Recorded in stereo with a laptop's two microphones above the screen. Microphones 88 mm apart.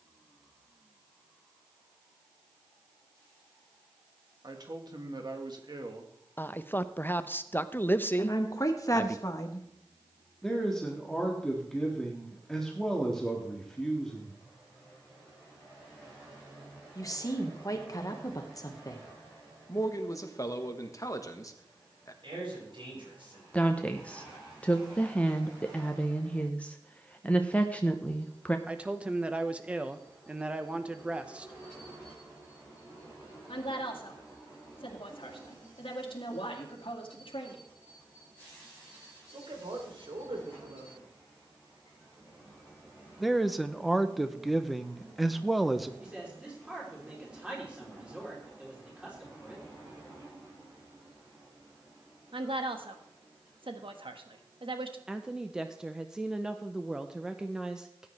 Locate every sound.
4.4 s a man speaking: 50° right (ahead or behind), 1.4 m
6.4 s a man speaking: 25° left (ahead or behind), 0.7 m
8.2 s a woman speaking: 40° left (ahead or behind), 1.0 m
10.4 s a man speaking: 5° left (ahead or behind), 1.8 m
16.9 s a woman speaking: 40° left (ahead or behind), 1.2 m
19.7 s a man speaking: 40° left (ahead or behind), 1.3 m
22.2 s a man speaking: 75° right (ahead or behind), 7.5 m
23.5 s a woman speaking: 15° left (ahead or behind), 0.8 m
28.7 s a man speaking: 15° right (ahead or behind), 1.0 m
33.5 s a woman speaking: 75° left (ahead or behind), 2 m
39.3 s a man speaking: 70° right (ahead or behind), 3 m
43.2 s a man speaking: centre (ahead or behind), 0.5 m
46.0 s a man speaking: 10° right (ahead or behind), 3 m
52.3 s a woman speaking: 75° right (ahead or behind), 1.3 m
55.1 s a woman speaking: 10° right (ahead or behind), 0.5 m